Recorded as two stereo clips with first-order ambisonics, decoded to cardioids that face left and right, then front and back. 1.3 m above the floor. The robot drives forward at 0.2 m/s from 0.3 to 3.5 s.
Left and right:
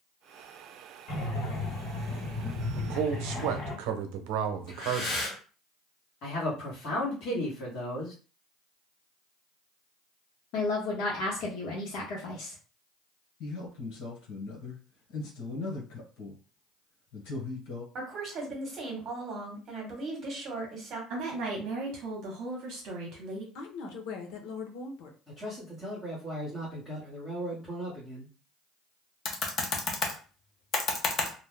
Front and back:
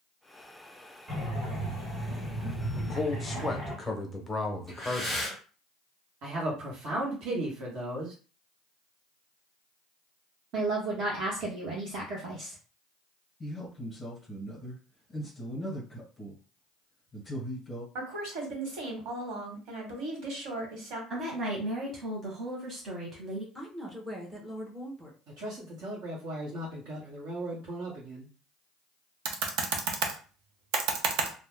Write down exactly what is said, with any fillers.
A cold sweat covered the brow of the cardinal. I have a profound pity for those. My love would not ask of you any sacrifice. He helped himself to another and still another cupful, until he felt... Our course has been the same all along, and I believe this shore is south... On that night, Mary told the whole of her story to Lady... I'm not aware that Lord Warnport... I trust that the telegraph wire has not been cut or the railroad torn up again.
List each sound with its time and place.
1.1 s breathing: 105° left, 1.5 m; by 3.8 s 130° left, 1.7 m
2.8 s a man speaking: 70° right, 0.6 m; by 5.3 s 85° right, 0.6 m
4.7 s breathing: 115° left, 1.7 m
6.2 s a man speaking: 135° left, 1.1 m
10.5 s a woman speaking: 130° left, 0.9 m
13.4 s a man speaking: 75° left, 1.4 m
17.9 s a woman speaking: 150° right, 1.1 m
21.1 s a woman speaking: 115° right, 0.8 m
23.6 s a woman speaking: 95° left, 0.7 m
25.3 s a man speaking: 175° left, 0.9 m
29.2 s typing on a keyboard: 150° left, 0.6 m